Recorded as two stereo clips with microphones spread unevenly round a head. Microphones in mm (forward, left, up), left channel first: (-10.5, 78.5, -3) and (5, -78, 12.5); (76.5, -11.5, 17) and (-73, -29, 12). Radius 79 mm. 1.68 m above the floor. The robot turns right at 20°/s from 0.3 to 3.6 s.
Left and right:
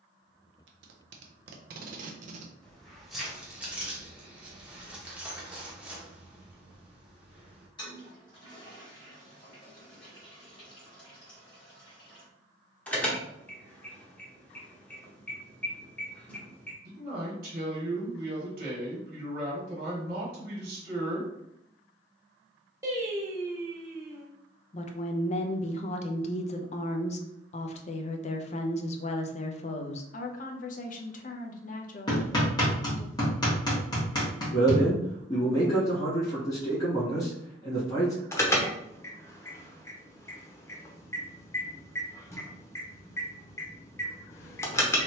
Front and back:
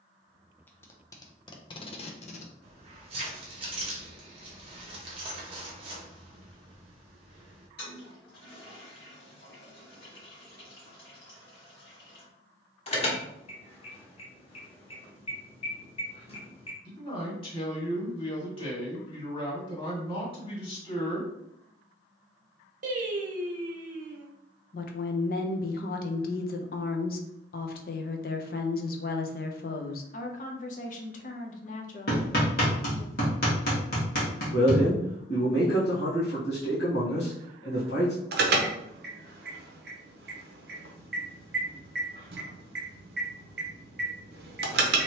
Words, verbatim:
Didn't I tell you the other day, Peter Rabbit, that I'm not to be disturbed? But when men be hot in deeds of arms, oft they hurt their friends as well as their foes. Our conversation turned naturally. Well then, we will make up the hundred for the stake among us, and the fights.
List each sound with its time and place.
0.7 s tape being pulled: 70° right, 0.6 m; by 2.5 s 35° right, 0.6 m
2.6 s keys jangling: 175° right, 0.9 m; by 7.7 s 155° right, 0.9 m
7.8 s a toilet flushing: 30° left, 1.6 m
12.9 s an alarm: 30° left, 0.8 m
16.9 s a man speaking: 50° right, 1.8 m
22.8 s singing: 150° right, 0.8 m
24.7 s a woman speaking: 45° left, 0.5 m
30.1 s a woman speaking: 50° left, 0.6 m
32.1 s hammering: 30° left, 1.6 m
34.5 s a man speaking: 25° left, 1.3 m
38.3 s an alarm: 170° left, 0.6 m